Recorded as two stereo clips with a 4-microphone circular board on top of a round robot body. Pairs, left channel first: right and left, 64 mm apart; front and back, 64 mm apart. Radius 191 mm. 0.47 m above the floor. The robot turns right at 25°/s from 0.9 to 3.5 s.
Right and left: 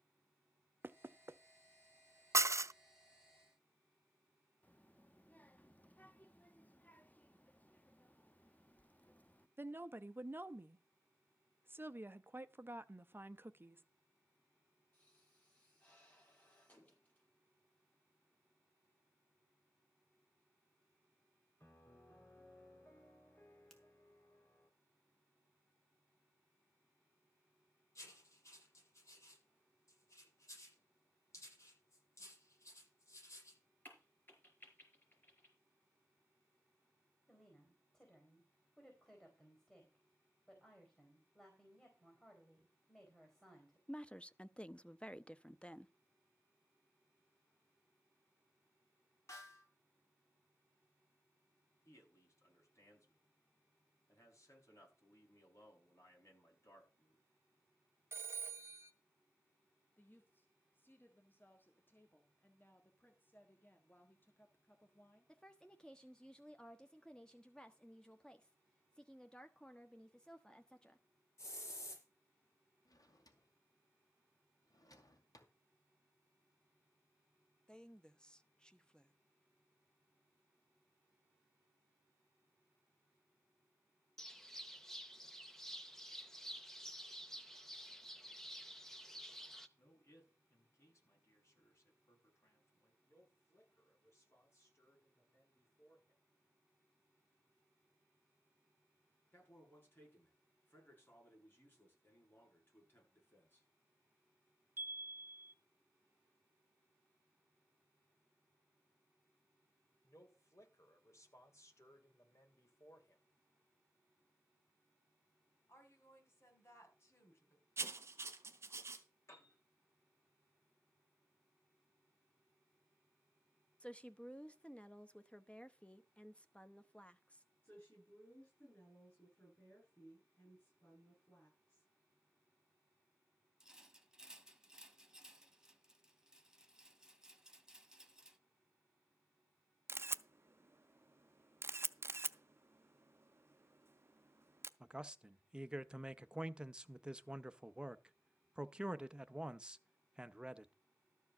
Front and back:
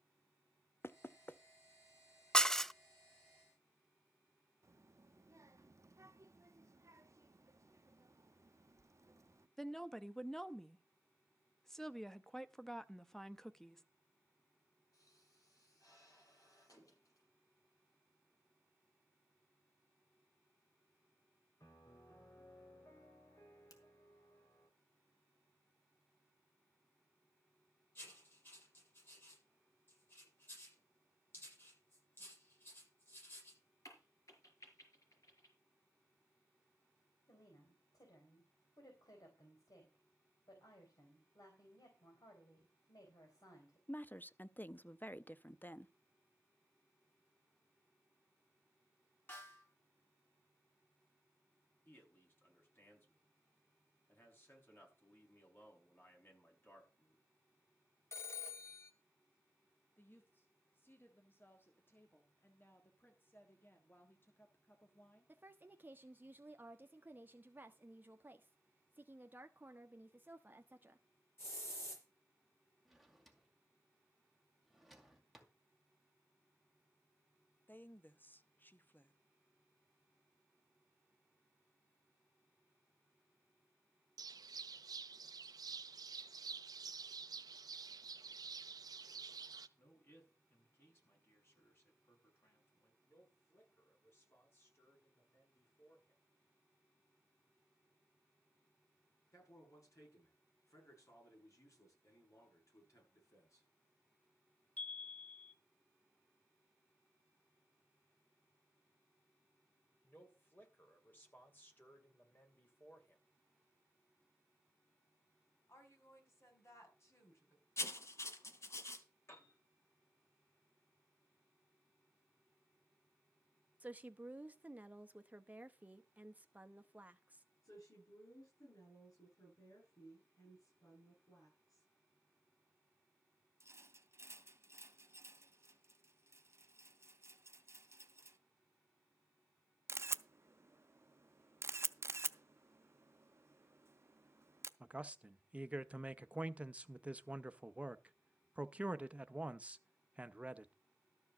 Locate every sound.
0.8 s knocking: 40° left, 0.8 m; by 1.4 s 55° left, 0.8 m
2.3 s dishes clattering: 75° left, 0.6 m; by 2.7 s 85° left, 0.6 m
4.6 s a child speaking: 150° right, 1.2 m
9.6 s a woman speaking: 80° left, 1.1 m
14.9 s a pop: 30° right, 5.5 m
21.6 s a piano: 35° right, 3 m
23.7 s a finger snap: 10° right, 3 m
27.9 s writing: 50° right, 7.5 m
33.9 s a crack: 35° right, 3.5 m
37.3 s a woman speaking: 15° right, 4.5 m
43.9 s a woman speaking: 30° right, 0.8 m
49.3 s a snare drum: 50° right, 6 m
51.9 s a man speaking: 50° right, 5.5 m
58.1 s a phone ringing: 40° left, 1.9 m
60.0 s a woman speaking: 45° right, 1.9 m
65.3 s a woman speaking: 155° right, 1.4 m
71.4 s a hiss: 50° right, 4.5 m
72.8 s a drawer: 90° right, 2.5 m
77.7 s a woman speaking: 25° right, 1.2 m
84.2 s a bird: 175° right, 0.5 m
89.8 s a man speaking: 50° right, 6 m
93.0 s a man speaking: 45° right, 8.5 m
99.3 s a man speaking: 35° right, 6.5 m
104.8 s a chime: 55° left, 0.9 m
110.0 s a man speaking: 55° right, 3.5 m
115.7 s a woman speaking: 45° right, 4.5 m
117.8 s writing: 45° left, 0.8 m
119.3 s a piano: 45° right, 7 m
123.8 s a woman speaking: 140° right, 1.3 m
127.6 s a woman speaking: 25° right, 8 m
133.6 s a rattle: 165° left, 1.6 m
139.9 s a camera shutter: 135° left, 0.7 m
144.8 s a man speaking: 145° left, 0.8 m